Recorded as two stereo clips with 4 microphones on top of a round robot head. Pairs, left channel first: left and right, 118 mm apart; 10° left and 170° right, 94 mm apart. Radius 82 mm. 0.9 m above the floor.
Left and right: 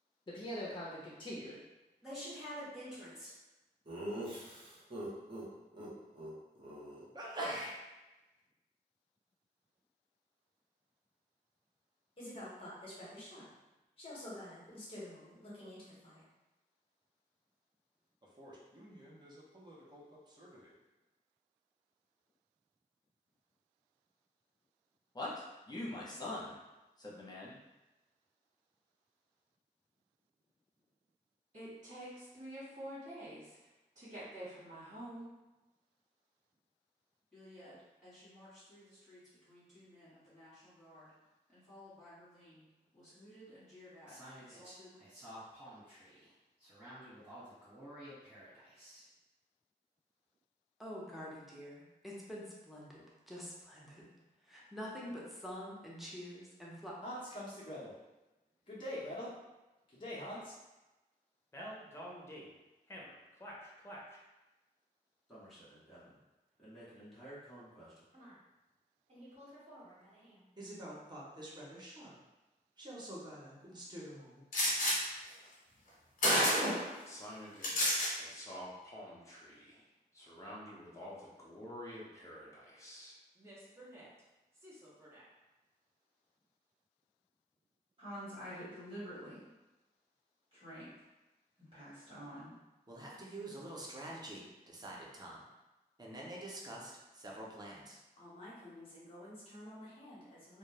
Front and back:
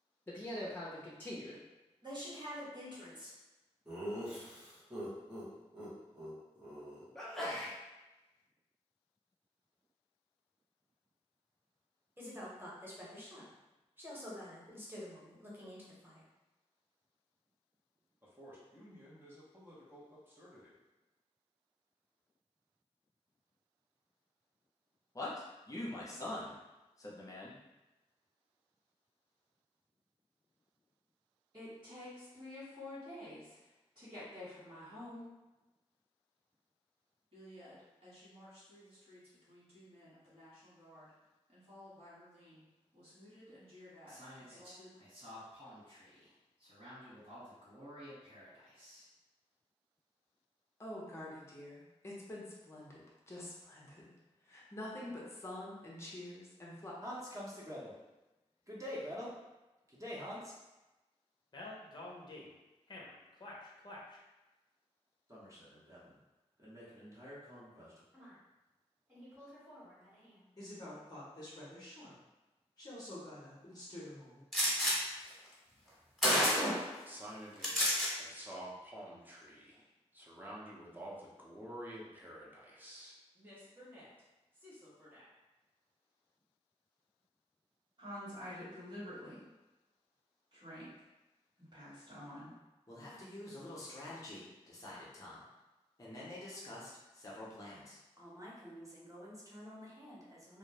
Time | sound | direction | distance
0.3 | a man speaking | 75° left | 0.5 m
2.0 | a woman speaking | 175° right | 1.1 m
3.9 | laughter | 90° right | 1.0 m
7.2 | a sneeze | 75° right | 0.5 m
12.2 | a woman speaking | 125° left | 0.9 m
18.2 | a man speaking | 115° right | 0.7 m
25.1 | a man speaking | 50° left | 0.8 m
31.5 | a woman speaking | 115° right | 1.4 m
37.3 | a woman speaking | straight behind | 1.3 m
44.1 | a man speaking | 170° right | 1.7 m
50.8 | a woman speaking | 5° right | 0.6 m
57.0 | a man speaking | 135° left | 0.7 m
61.5 | a man speaking | 25° left | 0.6 m
65.3 | a man speaking | straight behind | 1.0 m
68.1 | a woman speaking | 105° right | 1.3 m
70.6 | a woman speaking | 35° right | 0.6 m
74.5 | a gunshot | 100° left | 0.9 m
77.1 | a man speaking | 135° left | 0.6 m
83.3 | a woman speaking | 125° right | 0.8 m
88.0 | a woman speaking | 130° right | 1.4 m
92.9 | a man speaking | 40° right | 0.6 m
98.2 | a woman speaking | 135° left | 0.8 m